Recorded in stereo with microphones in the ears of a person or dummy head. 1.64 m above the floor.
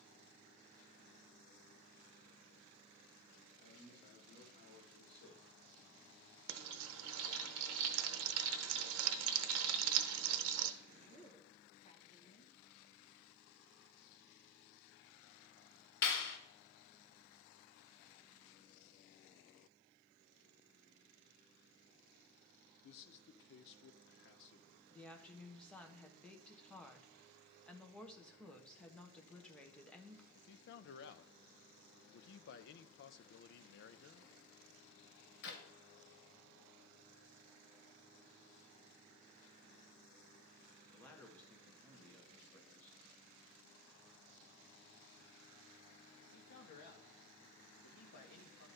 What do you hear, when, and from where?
3.6 s a man speaking: 50° left (ahead or behind), 4 m; by 6.3 s 60° left (ahead or behind), 5.5 m
6.5 s frying: 80° right, 0.8 m
10.9 s a woman speaking: 35° left (ahead or behind), 1.8 m
16.0 s a clap: 60° left (ahead or behind), 1.2 m
22.8 s a man speaking: 65° left (ahead or behind), 0.8 m
24.9 s a woman speaking: 5° left (ahead or behind), 1.0 m
30.4 s a man speaking: 55° left (ahead or behind), 0.5 m
35.4 s a clap: 70° left (ahead or behind), 1.4 m
40.9 s a man speaking: 5° left (ahead or behind), 1.4 m
46.2 s a man speaking: 55° left (ahead or behind), 1.6 m